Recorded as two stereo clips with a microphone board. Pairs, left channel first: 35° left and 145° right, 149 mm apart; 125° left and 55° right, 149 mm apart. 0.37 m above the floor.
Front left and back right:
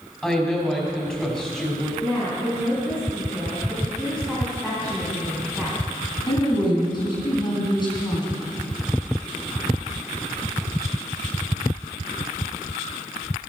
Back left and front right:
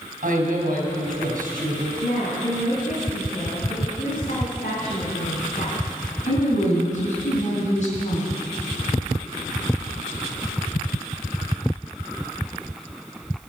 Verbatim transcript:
I know I can trust you. Yeah, you're very trust people. It's really satisfaction in yourself. And you're willing to see how you respond.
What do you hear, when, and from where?
0.2 s a woman speaking: 50° right, 3.5 m
2.0 s a woman speaking: 120° left, 3.5 m
6.3 s a woman speaking: 90° left, 3.5 m